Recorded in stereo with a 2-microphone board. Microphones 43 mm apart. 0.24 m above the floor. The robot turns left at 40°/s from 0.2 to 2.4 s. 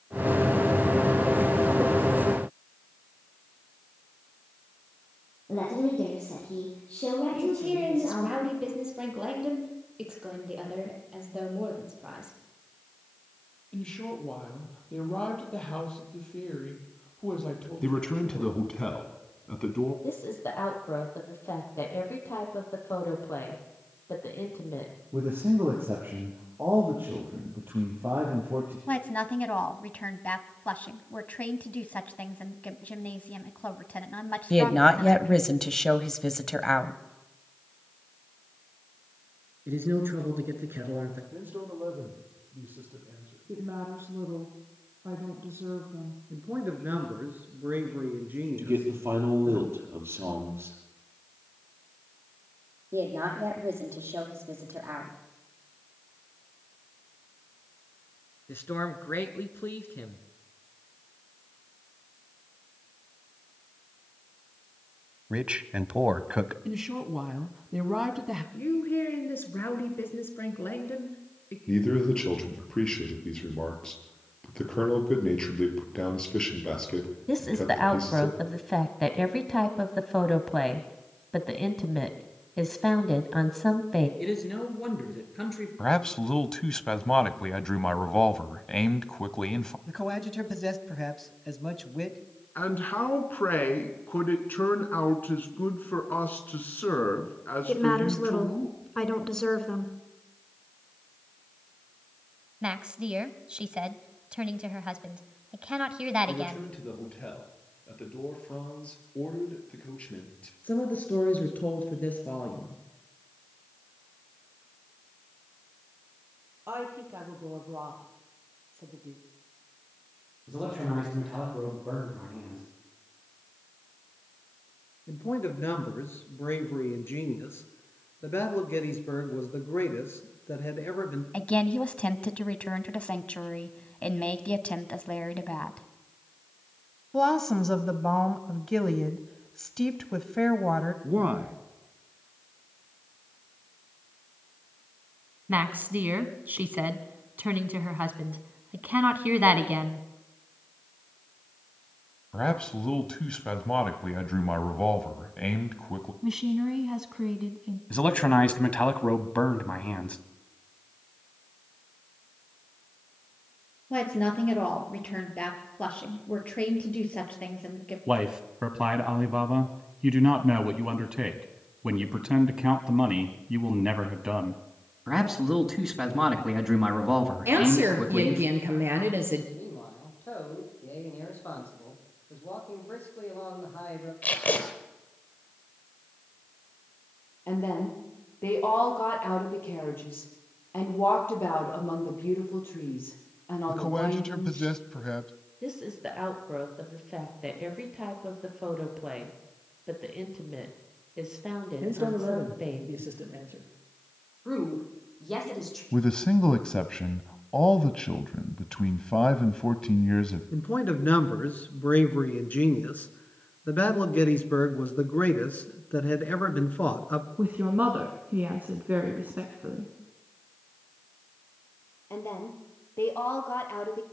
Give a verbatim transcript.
Letters that he show up to "You here in this his rowdy own. business, Frank Langdon?" exclaimed the other, as though more than surprised. In a short while they arrived at the house of the fairy, who, as I told They you returned to the before, hotel. At the door, This is the outgrowth of the fact that every type of the photoplay, but the intimate, With a single exception, all the children between five and fourteen. Why, it's nothing at all, returned Beth, flushing. We're trained to do such things in the gymnasium at Cloverton, and I'm much He had stronger not than yet I- risen to show his visitor out. It is no trouble to get the kettle or the... Ten stone eleven, the assistant answered. It matters little. I don't deserve them. In point of numbers, bravery and genius... To get the final lilt of songs. He had not yet risen to show his visitor out. The storm greatly pleased him. Rich and poor cook. In a short while, they arrived at the house. "You here in this rowdy business, Frank Langdon?" Neither of the children appreciated these remarks, but the colonel good-naturedly put down his fishing basket. This is the outgrowth of the fact that every type of the photoplay, but the intimate, is founded on some faith. It is no wonder that country... Perhaps a little too spasmodically, I drew my revolver, aimed quickly and... The coadjutor possessed, perhaps, as much wit... And how, pray, could it turn out as good for us to serve as it for matters you little. To... I don't deserve them. Max, dear, she said, turning to her husband, I cannot hear that they again. Returned to the hotel. At the door, Franz ordered the coachman to... Some of the stories are told for this volume. I think I will go abroad, said the Duke. His electronized metallic robe burned my hands. In point of numbers, bravery, and genius, the Battle of Gettysburg was the greatest that had ever been... Again he was tempted to return to the sanctuary and make the attempt as Larry the Bat. Blossoms of the balm of Gilead, steeped with fair water. Why? Max, dear, she said, turning to her husband, I cannot hear that again. Perhaps a little too spasmodically, I drew my revolver, aimed quickly. Machinery has created... In- His electronized metallic robe burned my hands. Why, it's nothing at all, returned Beth, flushing. We're trained to do such things in the... Wife, replied Ali Baba, you do not know what you undertake. When you pretend to count the money, you will never have done. Perhaps a little too spasmodically, I drew my revolver. Answer, he again commanded as a... Meanwhile, Toad, gay and irresponsible, was walking briskly along the high road. And then they all got out of the carriages and walked about among the beautiful trees. And on the coadjutor possessed, perhaps. This is the outgrowth of the fact that every type of the photoplay, but the intimate, is founded on some faith. The assistant answered. True. Yes, it is true. With a single exception, all the children between five and fourteen years of... In point of numbers, bravery, and genius, the Battle of Gettysburg was the greatest that had ever been fought up... With your mother, he answered very respectfully. And then they all got out of the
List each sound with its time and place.
5.5 s a woman speaking: 35° left (ahead or behind), 7 m
7.3 s a woman speaking: 15° right (ahead or behind), 7 m
13.7 s a woman speaking: 25° left (ahead or behind), 7 m
17.8 s a man speaking: 20° left (ahead or behind), 2 m
20.0 s a woman speaking: 80° left, 7 m
25.1 s a man speaking: 55° right (ahead or behind), 6 m
28.9 s a woman speaking: 40° left (ahead or behind), 1.9 m
34.5 s a woman speaking: 10° left (ahead or behind), 1.3 m
39.7 s a man speaking: 65° right (ahead or behind), 5 m
41.3 s a man speaking: 50° right (ahead or behind), 8.5 m
43.5 s a woman speaking: 80° right, 8 m
46.3 s a man speaking: 50° right (ahead or behind), 3 m
48.6 s a man speaking: 80° right, 6 m
52.9 s a woman speaking: 80° right, 7.5 m
58.5 s a man speaking: 65° left (ahead or behind), 2.5 m
65.3 s a man speaking: 25° right (ahead or behind), 1.1 m
66.7 s a woman speaking: 10° right (ahead or behind), 1.5 m
68.5 s a woman speaking: 60° left (ahead or behind), 4 m
71.7 s a man speaking: 20° left (ahead or behind), 5.5 m
77.3 s a woman speaking: 5° left (ahead or behind), 1.4 m
84.2 s a man speaking: 5° left (ahead or behind), 5 m
85.8 s a man speaking: 15° left (ahead or behind), 1.2 m
89.9 s a man speaking: 5° left (ahead or behind), 1.6 m
92.5 s a man speaking: 50° left (ahead or behind), 3.5 m
97.7 s a woman speaking: 15° left (ahead or behind), 2.5 m
102.6 s a woman speaking: 25° right (ahead or behind), 1.3 m
106.3 s a man speaking: 30° left (ahead or behind), 5 m
110.6 s a woman speaking: 45° left (ahead or behind), 3.5 m
116.7 s a woman speaking: 70° right (ahead or behind), 6.5 m
120.5 s a man speaking: 5° right (ahead or behind), 10 m
125.1 s a man speaking: 75° left (ahead or behind), 4 m
131.3 s a woman speaking: 30° left (ahead or behind), 1.7 m
137.1 s a woman speaking: 10° left (ahead or behind), 1.3 m
141.0 s a man speaking: 45° right (ahead or behind), 2.5 m
145.5 s a woman speaking: 45° right (ahead or behind), 2 m
152.3 s a man speaking: 25° left (ahead or behind), 1.6 m
156.2 s a woman speaking: 10° right (ahead or behind), 1.5 m
157.9 s a man speaking: 30° left (ahead or behind), 1.8 m
163.9 s a woman speaking: 30° left (ahead or behind), 5 m
168.1 s a man speaking: 20° right (ahead or behind), 1.6 m
175.1 s a man speaking: 10° right (ahead or behind), 2.5 m
177.4 s a woman speaking: 70° right (ahead or behind), 5 m
179.5 s a man speaking: 50° left (ahead or behind), 9 m
184.2 s tape being pulled: 40° left (ahead or behind), 3.5 m
187.5 s a woman speaking: 60° left (ahead or behind), 7 m
193.7 s a man speaking: 15° left (ahead or behind), 1.0 m
195.6 s a woman speaking: 10° right (ahead or behind), 5 m
201.8 s a man speaking: 75° right (ahead or behind), 5.5 m
204.4 s a woman speaking: 5° left (ahead or behind), 9 m
205.9 s a man speaking: 20° left (ahead or behind), 1.1 m
210.5 s a man speaking: 45° left (ahead or behind), 2.5 m
217.4 s a woman speaking: 45° right (ahead or behind), 2.5 m
222.1 s a woman speaking: 75° left (ahead or behind), 5 m